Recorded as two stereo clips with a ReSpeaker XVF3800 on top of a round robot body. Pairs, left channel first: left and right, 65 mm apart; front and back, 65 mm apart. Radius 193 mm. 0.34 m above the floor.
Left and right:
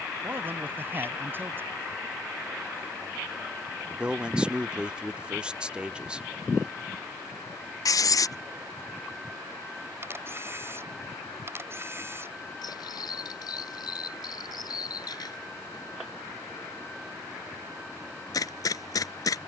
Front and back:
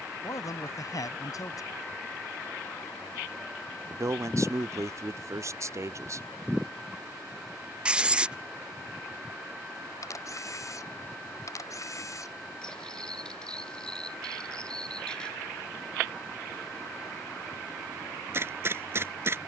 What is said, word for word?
Orlin was ahead until Bill went smoothly through the first stages.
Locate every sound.
0.2 s a man speaking: 30° right
3.9 s a man speaking: 160° right
7.8 s writing: 110° left
10.0 s a camera shutter: 35° right
12.6 s cutlery clinking: 80° left
18.3 s a gunshot: 125° left